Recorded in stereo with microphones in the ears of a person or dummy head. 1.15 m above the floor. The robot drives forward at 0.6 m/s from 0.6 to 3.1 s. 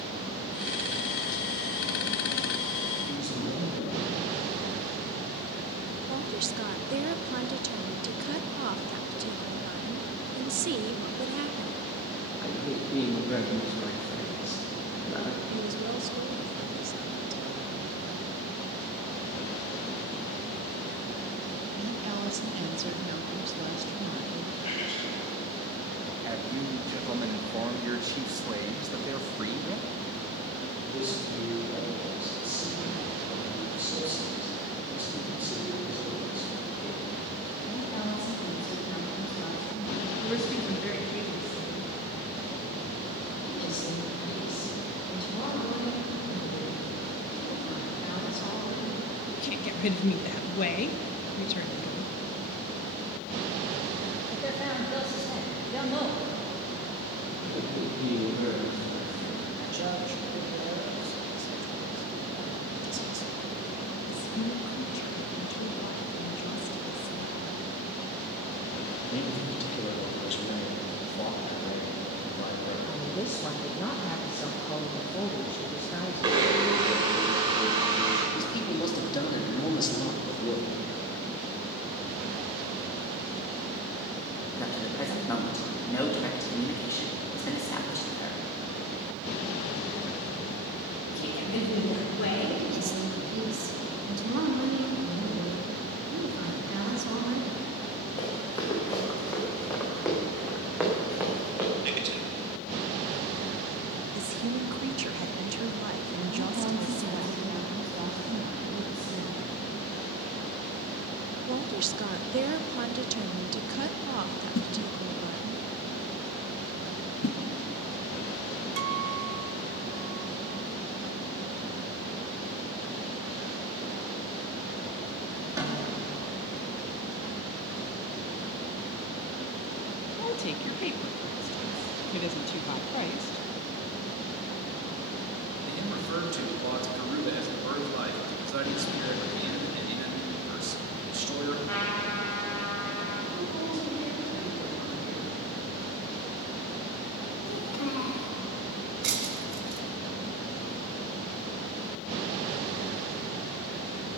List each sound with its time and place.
3.0 s a man speaking: 70° right (ahead or behind), 5.5 m
6.1 s a woman speaking: 45° right (ahead or behind), 0.5 m
12.4 s a man speaking: 10° left (ahead or behind), 1.4 m
15.5 s a woman speaking: 55° right (ahead or behind), 0.8 m
21.8 s a woman speaking: 35° right (ahead or behind), 0.9 m
24.6 s a man speaking: 35° left (ahead or behind), 2 m
26.2 s a man speaking: 15° right (ahead or behind), 0.7 m
30.8 s a man speaking: 5° right (ahead or behind), 3 m
37.7 s a woman speaking: 25° left (ahead or behind), 1.7 m
40.2 s a woman speaking: 10° left (ahead or behind), 1.5 m
43.4 s a woman speaking: 30° left (ahead or behind), 4 m
49.3 s a woman speaking: 40° left (ahead or behind), 0.8 m
54.3 s a man speaking: 5° left (ahead or behind), 1.4 m
57.4 s a man speaking: 75° right (ahead or behind), 5.5 m
59.6 s a man speaking: 50° right (ahead or behind), 1.6 m
64.1 s a woman speaking: 70° left (ahead or behind), 0.9 m
69.0 s a man speaking: 35° left (ahead or behind), 1.9 m
72.9 s a woman speaking: 10° left (ahead or behind), 1.1 m
76.2 s a blender: 20° right (ahead or behind), 2.0 m
78.3 s a man speaking: 20° left (ahead or behind), 2 m
84.6 s a man speaking: 15° left (ahead or behind), 1.9 m
91.1 s a woman speaking: 80° left, 3.5 m
92.6 s a woman speaking: 85° right, 1.7 m
98.2 s running footsteps: 30° left (ahead or behind), 3.5 m; by 101.7 s 10° right (ahead or behind), 4.5 m
101.8 s a man speaking: 65° right (ahead or behind), 2 m
104.2 s a woman speaking: 60° right (ahead or behind), 0.8 m
106.3 s a woman speaking: 35° right (ahead or behind), 1.3 m
111.5 s a woman speaking: 45° right (ahead or behind), 0.5 m
114.5 s a whoosh: 75° left (ahead or behind), 1.3 m
118.8 s a guitar: 65° right (ahead or behind), 0.5 m
125.6 s a snare drum: 20° right (ahead or behind), 2.5 m
130.2 s a woman speaking: 35° left (ahead or behind), 0.5 m
135.7 s a man speaking: 85° right, 1.8 m
141.7 s a trumpet: 15° left (ahead or behind), 1.8 m
143.3 s a woman speaking: 85° right, 6 m
147.4 s a child speaking: 80° left, 1.8 m
149.0 s breaking glass: 50° right (ahead or behind), 1.4 m